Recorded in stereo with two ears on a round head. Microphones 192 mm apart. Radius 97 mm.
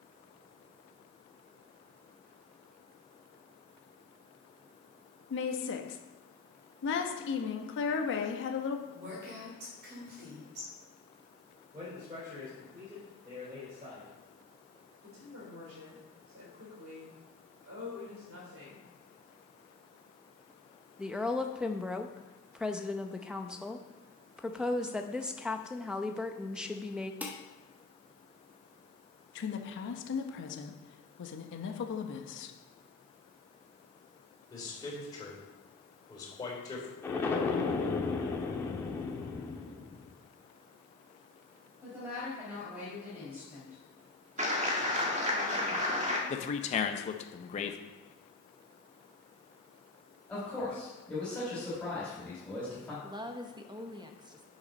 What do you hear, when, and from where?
5.3 s a woman speaking: 60° left (ahead or behind), 1.1 m
8.9 s a woman speaking: 45° right (ahead or behind), 3.5 m
11.7 s a man speaking: 20° right (ahead or behind), 4 m
15.0 s a woman speaking: 70° right (ahead or behind), 4 m
21.0 s a woman speaking: 5° right (ahead or behind), 0.5 m
27.2 s dishes clattering: 5° right (ahead or behind), 0.7 m
29.4 s a woman speaking: 55° left (ahead or behind), 0.9 m
34.5 s a man speaking: 20° left (ahead or behind), 3 m
37.0 s an explosion: 10° left (ahead or behind), 0.9 m
41.8 s a woman speaking: 15° right (ahead or behind), 4 m
44.4 s a clap: 35° right (ahead or behind), 1.3 m
46.3 s a man speaking: 30° left (ahead or behind), 0.6 m
50.3 s a man speaking: 5° left (ahead or behind), 3.5 m
53.0 s a woman speaking: 20° right (ahead or behind), 0.7 m